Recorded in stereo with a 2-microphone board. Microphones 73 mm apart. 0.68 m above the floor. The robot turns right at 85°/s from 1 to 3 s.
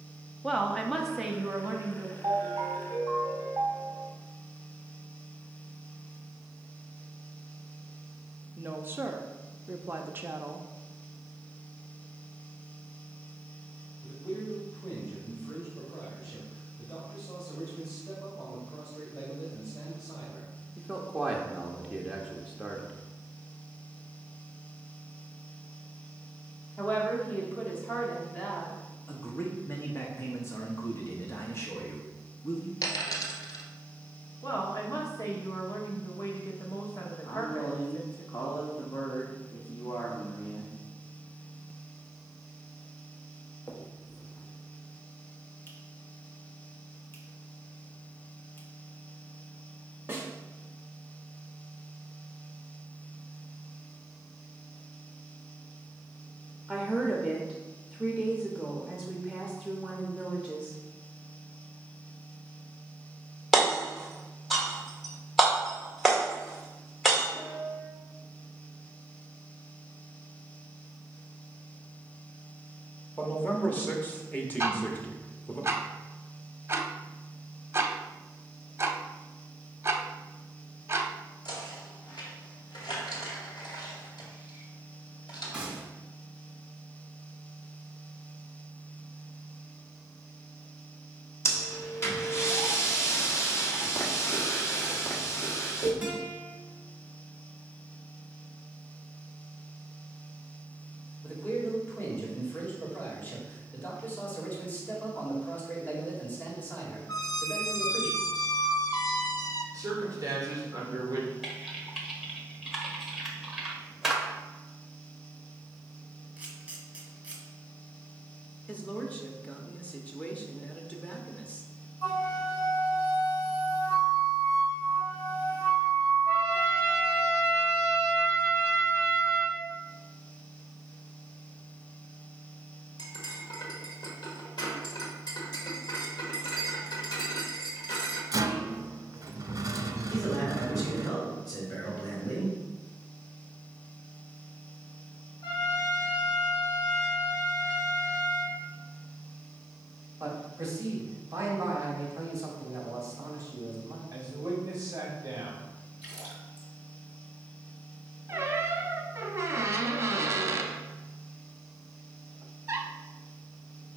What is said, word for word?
Well, I must say you are learning really well. No, sir, replied the chattel. With a weird twinge of infringed proprietorship, the doctor saw Sir Richmond step up on the prostrate Megalith and stand beside her. He felt quiet now that he had actually started. However, he had put his heart into that. A great many back payments are included in it, I assure you. Will you? Well, I must say you are learning the way to get the most out of the carpet. I'm willing to call it the bird if you are, Maria. I heard of it three days ago as we passed through one of the villages. On November sixth, eighteen sixty, for the With a queer little twinge of infringed proprietorship, the doctor saw Sir Richmond step up on the prostrate Megalith and stand beside her, the better to appreciate circumstances under which His Lordship got me a situation at a tobacconist's. But proceed. By and by, I may tell you something that will astonish you as much. As the witness sat down.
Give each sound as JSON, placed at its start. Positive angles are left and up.
{"t": 0.4, "sound": "a woman speaking", "azimuth_deg": 175, "distance_m": 0.8}
{"t": 2.2, "sound": "a ringtone", "azimuth_deg": -90, "distance_m": 3.0}
{"t": 8.6, "sound": "a woman speaking", "side_deg": -30, "distance_m": 0.6}
{"t": 14.0, "sound": "a man speaking", "side_deg": 50, "distance_m": 3.0}
{"t": 20.8, "sound": "a man speaking", "side_deg": 5, "distance_m": 0.8}
{"t": 26.8, "sound": "a woman speaking", "side_deg": 20, "distance_m": 1.6}
{"t": 29.1, "sound": "a man speaking", "side_deg": 35, "distance_m": 0.9}
{"t": 32.8, "sound": "a dropped coin", "side_deg": 65, "distance_m": 1.3}
{"t": 34.4, "sound": "a woman speaking", "side_deg": 50, "distance_m": 1.2}
{"t": 37.2, "sound": "a man speaking", "side_deg": 55, "distance_m": 1.1}
{"t": 43.7, "sound": "a finger snap", "side_deg": 30, "distance_m": 1.0}
{"t": 50.1, "sound": "a snare drum", "side_deg": -30, "distance_m": 1.5}
{"t": 56.7, "sound": "a woman speaking", "side_deg": 10, "distance_m": 0.8}
{"t": 63.5, "sound": "hammering", "side_deg": 0, "distance_m": 2.0}
{"t": 67.3, "sound": "a piano", "side_deg": 80, "distance_m": 2.5}
{"t": 73.2, "sound": "a man speaking", "side_deg": 25, "distance_m": 1.1}
{"t": 74.6, "sound": "ticking", "side_deg": -35, "distance_m": 0.6}
{"t": 81.5, "sound": "knocking", "side_deg": 85, "distance_m": 2.0}
{"t": 85.5, "sound": "a gunshot", "side_deg": -15, "distance_m": 2.0}
{"t": 91.5, "sound": "breathing", "side_deg": 40, "distance_m": 1.2}
{"t": 96.0, "sound": "a guitar", "side_deg": -25, "distance_m": 3.0}
{"t": 101.2, "sound": "a man speaking", "side_deg": 25, "distance_m": 1.8}
{"t": 107.1, "sound": "a squeak", "side_deg": 60, "distance_m": 0.6}
{"t": 109.7, "sound": "a man speaking", "side_deg": -50, "distance_m": 2.5}
{"t": 111.4, "sound": "typing on a keyboard", "side_deg": -5, "distance_m": 1.2}
{"t": 116.4, "sound": "a camera shutter", "side_deg": -20, "distance_m": 1.5}
{"t": 118.7, "sound": "a man speaking", "side_deg": 20, "distance_m": 0.9}
{"t": 122.0, "sound": "a flute", "side_deg": 65, "distance_m": 3.0}
{"t": 126.3, "sound": "a trumpet", "side_deg": 30, "distance_m": 2.5}
{"t": 133.0, "sound": "cutlery clinking", "side_deg": 80, "distance_m": 1.4}
{"t": 138.3, "sound": "a rattle", "side_deg": -55, "distance_m": 0.8}
{"t": 140.1, "sound": "a man speaking", "side_deg": 55, "distance_m": 3.0}
{"t": 145.4, "sound": "a trumpet", "side_deg": 65, "distance_m": 2.5}
{"t": 150.2, "sound": "a man speaking", "side_deg": -45, "distance_m": 2.0}
{"t": 154.1, "sound": "a man speaking", "side_deg": -40, "distance_m": 1.6}
{"t": 156.0, "sound": "a splash", "side_deg": -25, "distance_m": 2.5}
{"t": 158.3, "sound": "a squeak", "side_deg": -40, "distance_m": 0.8}